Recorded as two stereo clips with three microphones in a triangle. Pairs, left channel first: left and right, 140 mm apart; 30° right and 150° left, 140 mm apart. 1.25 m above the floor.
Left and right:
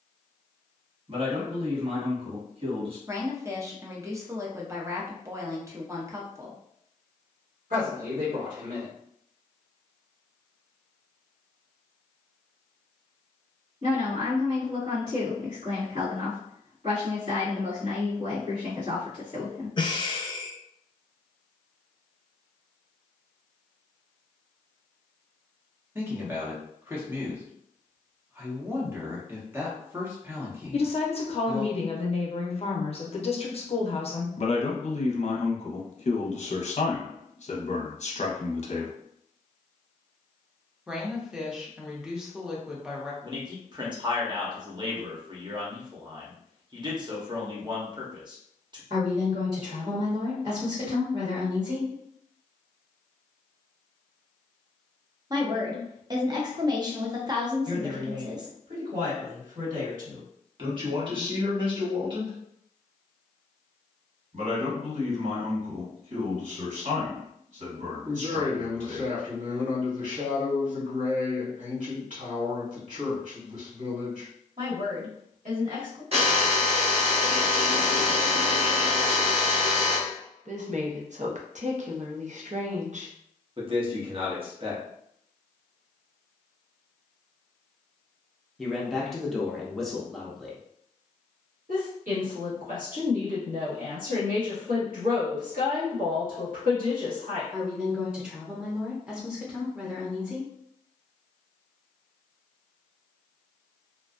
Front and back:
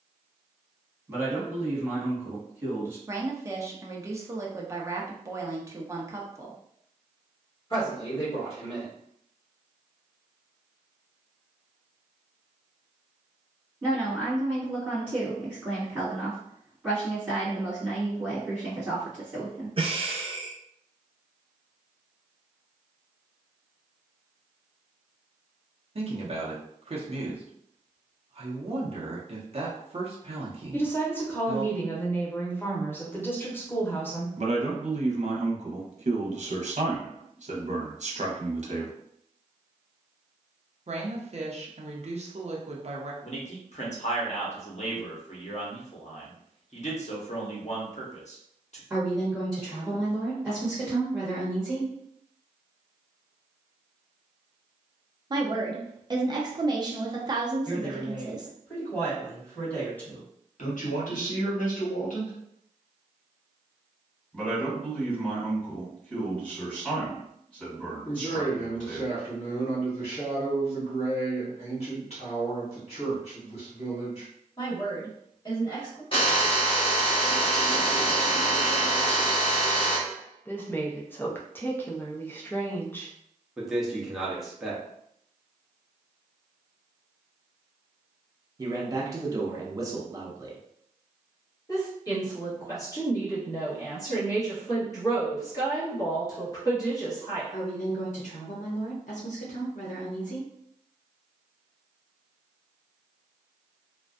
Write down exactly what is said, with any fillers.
but I don't believe my uncle killed a. Drain the fish and reduce the liquid by rapid boiling to one cupful. Presently they brought him in. No, no, I'm coming to look on too, exclaimed Kalganov, brushing aside in the most naive way Grushenka's offer to sit with him. Thinking about it, Chris mused. I wonder if that first palanquin. He decided to call a meeting of the neighboring farmers at the district schoolhouse on. But I don't believe my uncle killed Sir Simon, said Bernard, striking the table. Drain the fish and reduce the liquid by. Ra- when Igit Prince hired out his laborer for a year on Niflheim, he did so for only one purpose. To- Are we then going to travel, my lord? asked Mousqueton, rather uneasy. My word is an exclamation with a thousand Here significances. Pretty quietly for a day or two. Don't you want to see her, Mister Walton? But I don't believe my uncle killed Sir Simon, said Bernard. We buried him this afternoon under the shadow of the gray and ancient tower of the church of this village. My word is an exclamation. This made it so particularly strange. But this you cannot expect. He ran back to the door and whistled loudly. This insolent question needed no answer, and Major Flint drove, skying the ball to a prodigious height. Are we then going to travel, my lord? asked Mousqueton, rather uneasy.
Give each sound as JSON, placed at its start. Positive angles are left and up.
{"t": 1.1, "sound": "a man speaking", "azimuth_deg": -140, "distance_m": 1.3}
{"t": 3.1, "sound": "a woman speaking", "azimuth_deg": -150, "distance_m": 0.6}
{"t": 7.7, "sound": "a man speaking", "azimuth_deg": -80, "distance_m": 1.4}
{"t": 13.8, "sound": "a woman speaking", "azimuth_deg": -130, "distance_m": 1.5}
{"t": 19.8, "sound": "breathing", "azimuth_deg": 130, "distance_m": 0.5}
{"t": 25.9, "sound": "a man speaking", "azimuth_deg": -165, "distance_m": 0.6}
{"t": 30.7, "sound": "a woman speaking", "azimuth_deg": 45, "distance_m": 0.5}
{"t": 34.4, "sound": "a man speaking", "azimuth_deg": 120, "distance_m": 0.6}
{"t": 40.9, "sound": "a woman speaking", "azimuth_deg": -175, "distance_m": 0.7}
{"t": 43.2, "sound": "a man speaking", "azimuth_deg": -40, "distance_m": 0.8}
{"t": 48.9, "sound": "a woman speaking", "azimuth_deg": -130, "distance_m": 1.2}
{"t": 55.3, "sound": "a woman speaking", "azimuth_deg": -150, "distance_m": 0.7}
{"t": 57.6, "sound": "a man speaking", "azimuth_deg": -110, "distance_m": 1.6}
{"t": 60.6, "sound": "a man speaking", "azimuth_deg": -40, "distance_m": 1.1}
{"t": 64.3, "sound": "a man speaking", "azimuth_deg": -115, "distance_m": 1.8}
{"t": 68.0, "sound": "a man speaking", "azimuth_deg": -65, "distance_m": 1.7}
{"t": 74.6, "sound": "a woman speaking", "azimuth_deg": -90, "distance_m": 1.5}
{"t": 76.1, "sound": "a drill", "azimuth_deg": -65, "distance_m": 0.8}
{"t": 80.5, "sound": "a woman speaking", "azimuth_deg": -105, "distance_m": 0.6}
{"t": 83.6, "sound": "a man speaking", "azimuth_deg": -125, "distance_m": 0.8}
{"t": 88.6, "sound": "a man speaking", "azimuth_deg": 175, "distance_m": 0.5}
{"t": 91.7, "sound": "a woman speaking", "azimuth_deg": -95, "distance_m": 1.4}
{"t": 97.5, "sound": "a woman speaking", "azimuth_deg": -10, "distance_m": 0.6}